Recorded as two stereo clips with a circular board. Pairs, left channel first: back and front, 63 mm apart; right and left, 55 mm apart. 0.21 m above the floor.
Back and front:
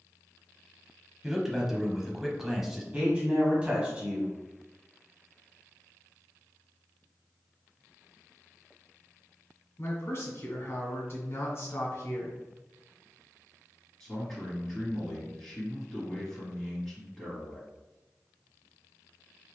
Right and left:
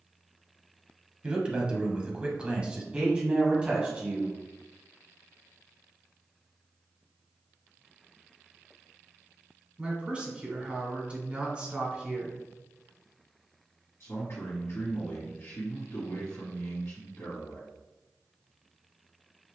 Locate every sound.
1.2 s a man speaking: 70° left, 1.1 m
2.9 s a man speaking: 45° left, 1.4 m
9.8 s a man speaking: 155° left, 1.7 m
14.0 s a man speaking: 110° right, 1.6 m